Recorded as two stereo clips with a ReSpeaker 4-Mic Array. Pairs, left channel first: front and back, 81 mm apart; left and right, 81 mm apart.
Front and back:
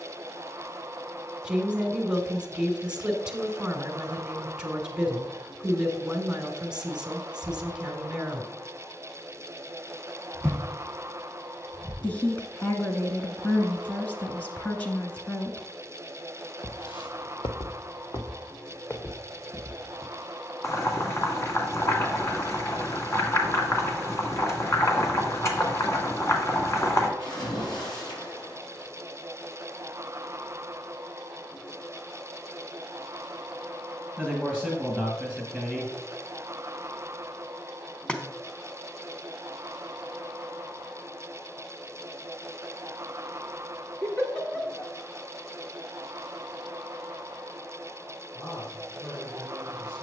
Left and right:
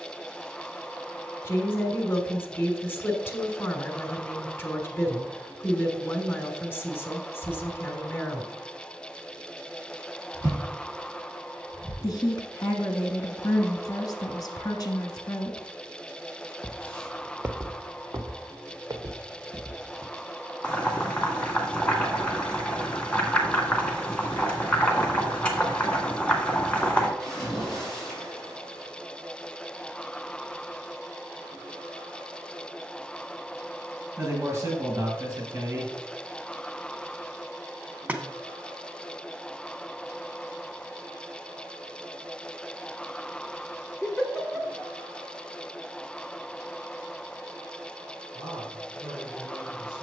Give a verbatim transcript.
James Andy Wilkins gave the slip to a farmer by the name of George Biddle, who lived one mile from Cecil, Cecil County, Maryland. The heat aggravated a burning thirst that was parching her throat. Nothing more simple, Doctor, said Kennedy.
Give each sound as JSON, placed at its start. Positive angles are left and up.
{"t": 1.4, "sound": "a woman speaking", "azimuth_deg": 115, "distance_m": 1.2}
{"t": 7.4, "sound": "a thud", "azimuth_deg": -65, "distance_m": 3.5}
{"t": 12.0, "sound": "a woman speaking", "azimuth_deg": 65, "distance_m": 1.8}
{"t": 16.6, "sound": "footsteps", "azimuth_deg": 25, "distance_m": 0.8}
{"t": 20.6, "sound": "boiling", "azimuth_deg": 25, "distance_m": 1.7}
{"t": 27.2, "sound": "a splash", "azimuth_deg": 5, "distance_m": 4.0}
{"t": 34.2, "sound": "a man speaking", "azimuth_deg": -70, "distance_m": 1.7}
{"t": 38.1, "sound": "a splash", "azimuth_deg": -60, "distance_m": 0.8}
{"t": 44.0, "sound": "a giggle", "azimuth_deg": 5, "distance_m": 1.7}
{"t": 48.3, "sound": "a man speaking", "azimuth_deg": -45, "distance_m": 3.0}